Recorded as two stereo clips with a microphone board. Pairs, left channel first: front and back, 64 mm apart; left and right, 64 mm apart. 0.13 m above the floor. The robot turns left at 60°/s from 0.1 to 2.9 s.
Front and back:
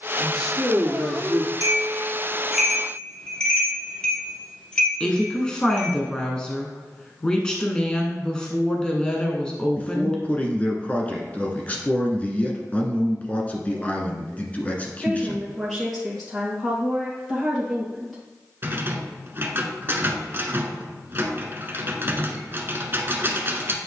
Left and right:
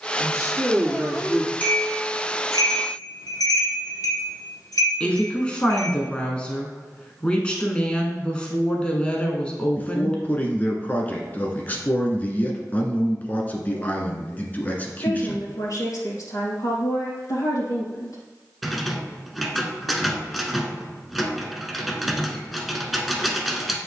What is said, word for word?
and still were weak. If he could find the browser, reach the man before the letter was Before opened, putting their project of exploring the yet unknown parts of the island into Written execution. before Shakespeare's time, called Warwick the Heart of England.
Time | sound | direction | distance
0.2 | a man speaking | 105° right | 3 m
1.6 | a bell | 155° left | 3 m
5.0 | a woman speaking | 50° left | 1.2 m
9.8 | a man speaking | 50° left | 1.2 m
15.0 | a woman speaking | 85° left | 2.5 m
18.6 | a rattle | straight behind | 0.9 m